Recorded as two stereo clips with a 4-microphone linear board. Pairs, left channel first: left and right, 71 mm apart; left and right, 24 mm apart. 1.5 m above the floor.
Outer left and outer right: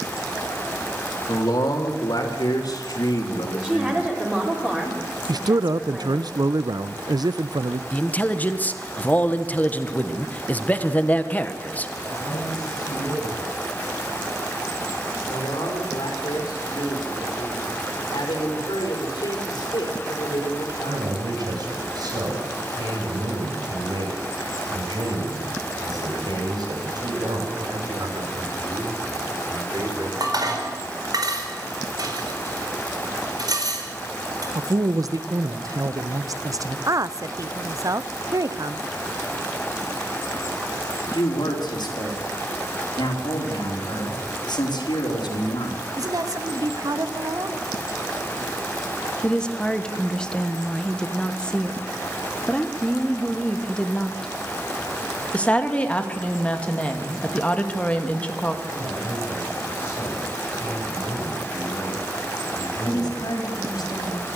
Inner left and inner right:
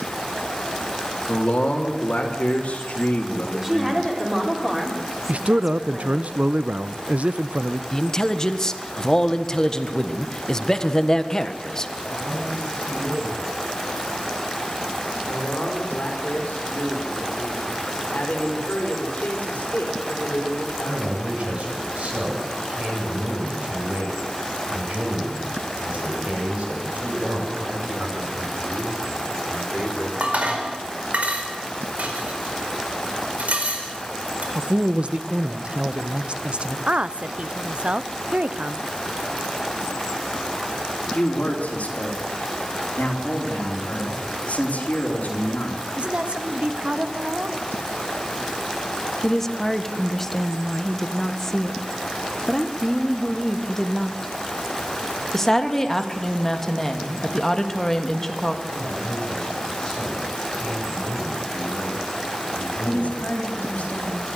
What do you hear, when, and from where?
1.3 s a man speaking: 70° left (ahead or behind), 3 m
3.6 s a woman speaking: 20° right (ahead or behind), 4 m
5.3 s a man speaking: 65° right (ahead or behind), 0.6 m
7.9 s a man speaking: 20° left (ahead or behind), 1.4 m
12.1 s a man speaking: 65° left (ahead or behind), 10 m
15.3 s a man speaking: 80° left, 5 m
20.8 s a man speaking: 70° right (ahead or behind), 8 m
27.5 s a man speaking: 50° right (ahead or behind), 5 m
30.2 s dishes clattering: 65° right (ahead or behind), 4.5 m
34.5 s a man speaking: 55° right (ahead or behind), 1.0 m
36.9 s a woman speaking: 50° right (ahead or behind), 0.7 m
41.1 s a man speaking: 85° left, 4.5 m
46.0 s a woman speaking: 55° right (ahead or behind), 1.9 m
49.2 s a woman speaking: 10° left (ahead or behind), 1.5 m
55.3 s a woman speaking: 20° left (ahead or behind), 1.9 m
58.6 s a man speaking: 35° left (ahead or behind), 9.5 m
62.9 s a woman speaking: 75° left (ahead or behind), 4 m